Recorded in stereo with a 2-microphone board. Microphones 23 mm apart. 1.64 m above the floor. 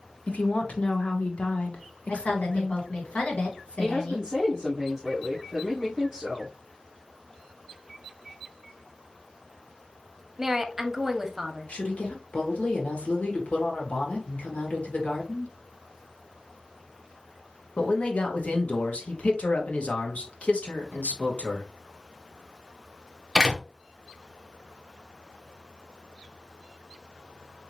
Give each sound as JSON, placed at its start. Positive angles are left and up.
{"t": 0.3, "sound": "a woman speaking", "side_deg": 90, "distance_m": 1.0}
{"t": 2.1, "sound": "a woman speaking", "side_deg": 80, "distance_m": 1.8}
{"t": 3.8, "sound": "a woman speaking", "side_deg": -15, "distance_m": 1.4}
{"t": 10.4, "sound": "a woman speaking", "side_deg": -15, "distance_m": 0.8}
{"t": 11.7, "sound": "a woman speaking", "side_deg": 75, "distance_m": 1.4}
{"t": 17.8, "sound": "a man speaking", "side_deg": 70, "distance_m": 1.1}
{"t": 23.4, "sound": "a door slam", "side_deg": -5, "distance_m": 1.2}